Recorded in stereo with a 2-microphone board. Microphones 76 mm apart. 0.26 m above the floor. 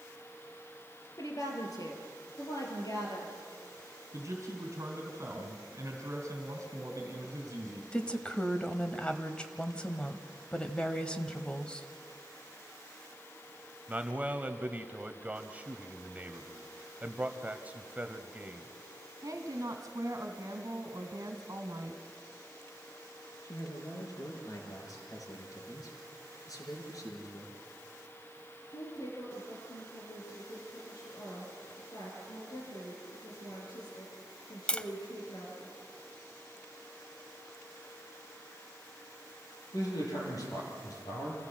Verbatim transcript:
Pretty badly too. The one I can gather. The gypsy returned to the fountain, and addressing once more the inner disease. Fits occurred on an average once a month, but at various intervals. Manuel and Benito had gone shooting in the neighborhood, and brought back some feathered game. They do not swear or gamble or dance all night. We have a large road in my house has little tippings, so they will see you. This is the turning spot, Mister Power.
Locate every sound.
1.2 s a woman speaking: 50° left (ahead or behind), 5 m
4.1 s a man speaking: 40° right (ahead or behind), 3 m
7.9 s a woman speaking: 15° left (ahead or behind), 1.1 m
13.9 s a man speaking: 20° right (ahead or behind), 1.0 m
19.2 s a woman speaking: 50° right (ahead or behind), 2 m
23.4 s a man speaking: 50° left (ahead or behind), 4.5 m
28.7 s a woman speaking: 65° left (ahead or behind), 5.5 m
34.7 s tapping: 15° left (ahead or behind), 0.6 m
39.7 s a man speaking: 55° left (ahead or behind), 7.5 m